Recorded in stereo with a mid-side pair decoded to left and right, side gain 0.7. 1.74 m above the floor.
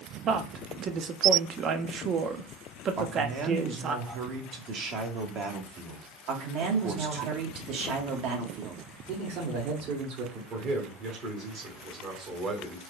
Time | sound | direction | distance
0.3 | a woman speaking | 45° right | 0.7 m
3.0 | a man speaking | 50° right | 1.1 m
6.3 | a man speaking | 60° right | 1.3 m
9.1 | a man speaking | 60° right | 1.5 m
10.5 | a man speaking | 50° right | 1.3 m